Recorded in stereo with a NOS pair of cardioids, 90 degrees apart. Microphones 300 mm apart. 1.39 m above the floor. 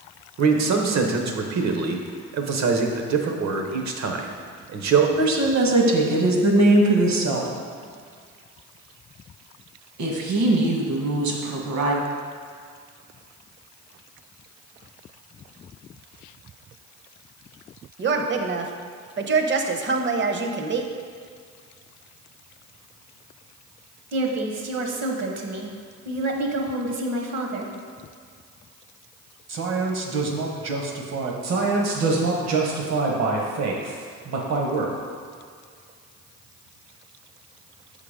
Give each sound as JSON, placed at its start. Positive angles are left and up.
{"t": 0.4, "sound": "a man speaking", "azimuth_deg": -65, "distance_m": 1.0}
{"t": 5.2, "sound": "a woman speaking", "azimuth_deg": -65, "distance_m": 1.4}
{"t": 10.0, "sound": "a woman speaking", "azimuth_deg": -65, "distance_m": 1.6}
{"t": 18.0, "sound": "a woman speaking", "azimuth_deg": -40, "distance_m": 0.8}
{"t": 24.1, "sound": "a woman speaking", "azimuth_deg": -60, "distance_m": 1.2}
{"t": 29.5, "sound": "a man speaking", "azimuth_deg": -60, "distance_m": 1.2}
{"t": 31.4, "sound": "a man speaking", "azimuth_deg": -60, "distance_m": 1.1}